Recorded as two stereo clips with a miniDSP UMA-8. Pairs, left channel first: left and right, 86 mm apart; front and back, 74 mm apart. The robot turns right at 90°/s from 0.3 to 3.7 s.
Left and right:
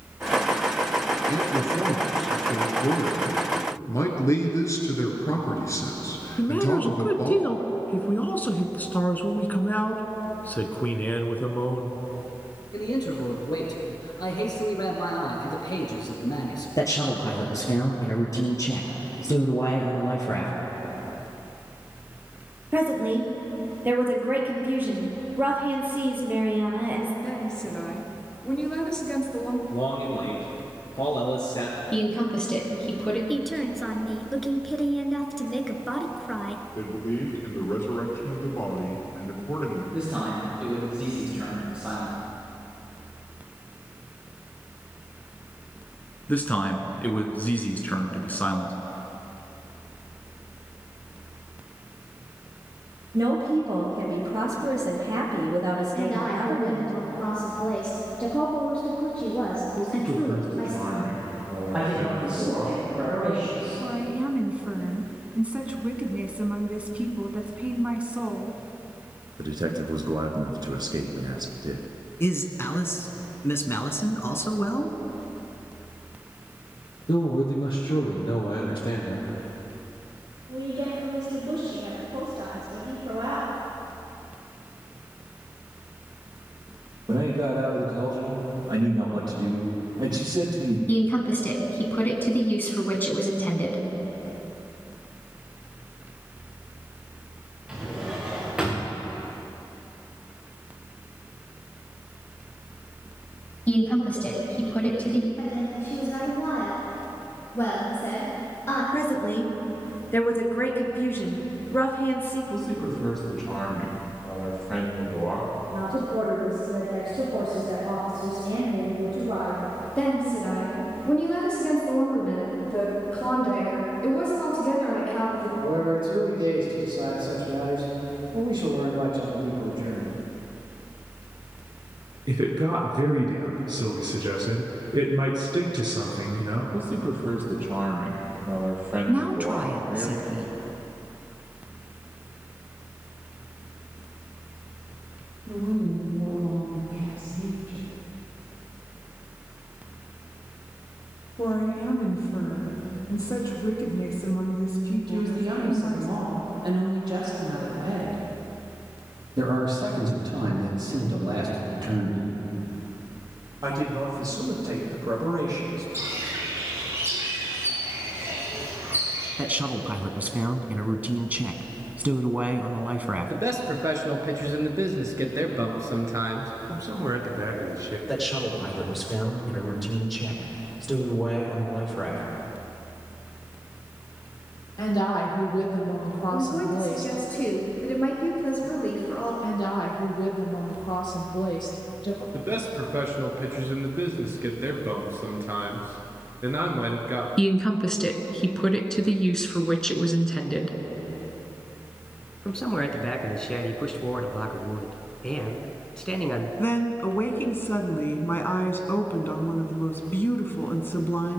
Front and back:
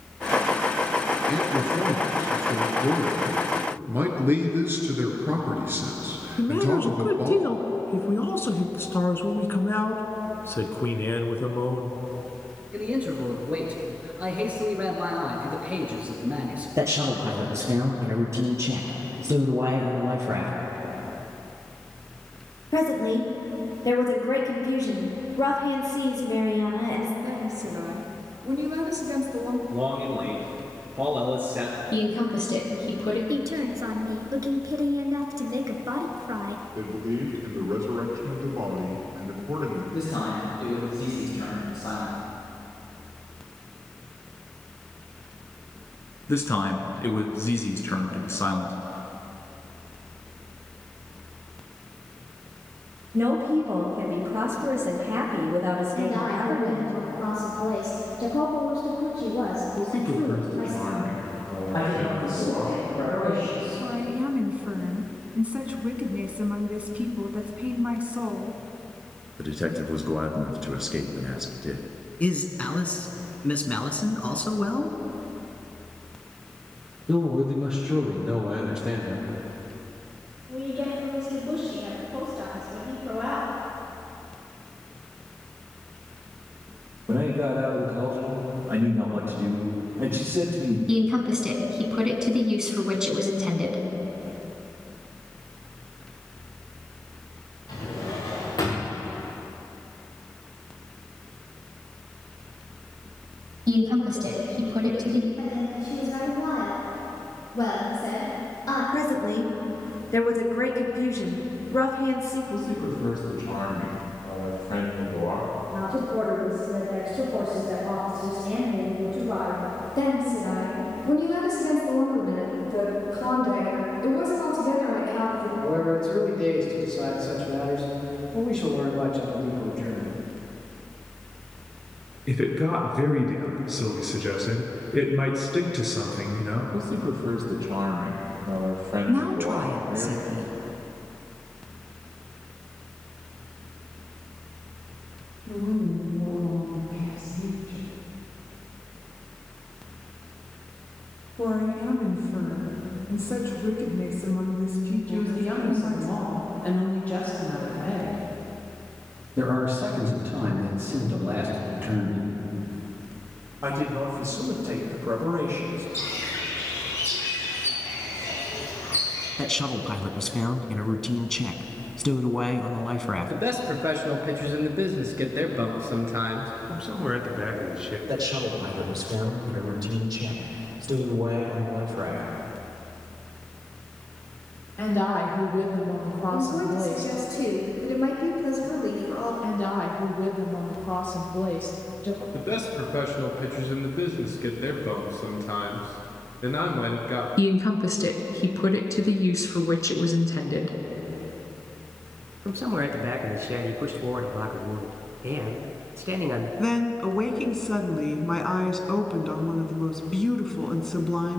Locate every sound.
1.3 s a man speaking: 85° right, 2.5 m; by 7.4 s 130° left, 2.5 m
6.4 s a man speaking: 35° left, 1.3 m
12.7 s a man speaking: 115° left, 2.5 m
16.8 s a man speaking: 140° left, 3 m
22.7 s a woman speaking: 25° right, 3.5 m
27.2 s a woman speaking: 170° left, 3 m
29.7 s a man speaking: 125° left, 2.5 m
31.9 s a woman speaking: 10° left, 4 m
33.3 s a woman speaking: straight behind, 1.8 m
36.8 s a man speaking: 150° left, 5 m
39.9 s a man speaking: 15° right, 5 m
46.3 s a man speaking: 30° left, 1.5 m
53.1 s a woman speaking: 125° right, 5 m
56.0 s a woman speaking: 15° left, 3 m
59.8 s a man speaking: 60° right, 2.5 m
61.7 s a man speaking: 15° right, 6 m
63.8 s a woman speaking: 140° right, 1.4 m
69.4 s a man speaking: 95° right, 1.9 m
72.2 s a man speaking: 55° left, 1.4 m
77.1 s a man speaking: 95° left, 3.5 m
80.5 s a woman speaking: 100° right, 5 m
87.1 s a man speaking: 120° right, 6.5 m
90.9 s a woman speaking: 115° left, 1.7 m
97.7 s a drawer: 10° right, 6.5 m
103.7 s a woman speaking: 165° left, 7 m
105.4 s a woman speaking: 35° left, 6.5 m
108.9 s a woman speaking: 35° left, 2.5 m
112.5 s a man speaking: 5° left, 7 m
115.7 s a woman speaking: 100° right, 6.5 m
120.0 s a woman speaking: 15° left, 6.5 m
125.6 s a man speaking: 80° right, 7 m
132.3 s a man speaking: 95° right, 2.5 m
136.7 s a man speaking: 155° right, 5 m
139.1 s a woman speaking: 150° right, 1.9 m
145.5 s a woman speaking: 30° right, 4 m
151.4 s a woman speaking: 45° left, 4.5 m
155.1 s a woman speaking: 65° right, 5.5 m
159.4 s a man speaking: 115° right, 6 m
163.6 s a man speaking: 130° right, 5.5 m
165.9 s a bird: 40° right, 5.5 m
169.4 s a man speaking: 70° right, 1.0 m
173.3 s a man speaking: 135° right, 2 m
176.7 s a man speaking: 105° right, 2 m
178.1 s a man speaking: straight behind, 6 m
184.8 s a woman speaking: 55° left, 5 m
186.3 s a woman speaking: 25° left, 3 m
189.4 s a woman speaking: 65° left, 5 m
192.3 s a man speaking: 35° right, 2.5 m
197.4 s a woman speaking: 10° left, 1.5 m
202.4 s a man speaking: 165° left, 1.5 m
206.6 s a woman speaking: 75° left, 1.4 m